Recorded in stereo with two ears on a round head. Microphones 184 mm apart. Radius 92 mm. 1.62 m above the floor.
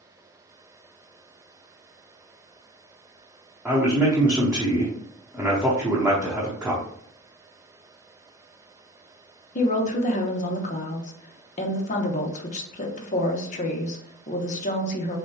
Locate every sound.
3.6 s a man speaking: 5° right (ahead or behind), 1.1 m
9.6 s a woman speaking: 40° left (ahead or behind), 1.1 m